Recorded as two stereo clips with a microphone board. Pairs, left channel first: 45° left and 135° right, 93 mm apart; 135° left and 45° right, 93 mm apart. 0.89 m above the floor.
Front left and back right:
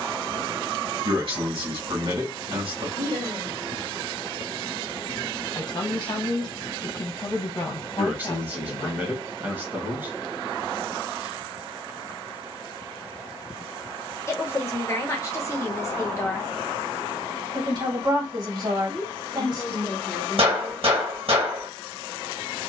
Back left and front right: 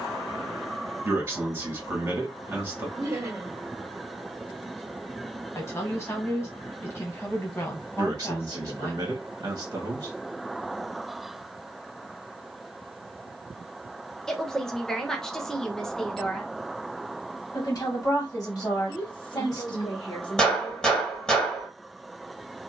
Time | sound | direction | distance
1.1 | a man speaking | 110° right | 1.7 m
3.0 | laughter | 110° right | 1.4 m
5.5 | a woman speaking | 75° left | 1.0 m
8.0 | a man speaking | 75° right | 1.1 m
14.3 | a woman speaking | 55° left | 0.9 m
17.5 | a woman speaking | 175° right | 1.9 m
18.9 | a woman speaking | 120° left | 1.2 m
20.4 | a gunshot | 145° right | 1.6 m